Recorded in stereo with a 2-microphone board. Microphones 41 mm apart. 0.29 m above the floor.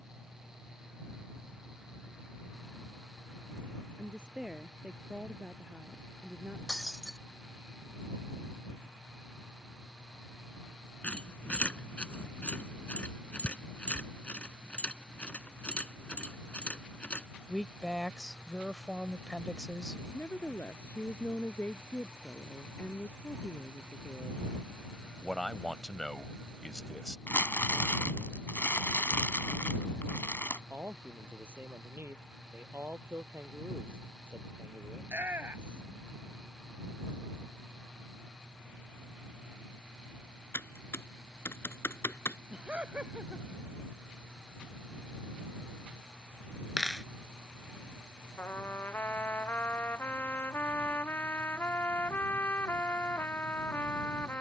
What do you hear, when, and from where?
4.0 s a woman speaking: 20° right (ahead or behind)
6.7 s breaking glass: 5° left (ahead or behind)
11.0 s a squeak: 35° left (ahead or behind)
17.5 s a woman speaking: centre (ahead or behind)
20.1 s a woman speaking: 60° left (ahead or behind)
25.2 s a man speaking: 10° left (ahead or behind)
27.3 s crumpling: 60° left (ahead or behind)
30.7 s a man speaking: 65° right (ahead or behind)
35.0 s a shout: 60° right (ahead or behind)
40.5 s typing on a keyboard: 75° left (ahead or behind)
42.5 s laughter: 35° right (ahead or behind)
46.8 s a dropped coin: 15° right (ahead or behind)
48.4 s a trumpet: 50° left (ahead or behind)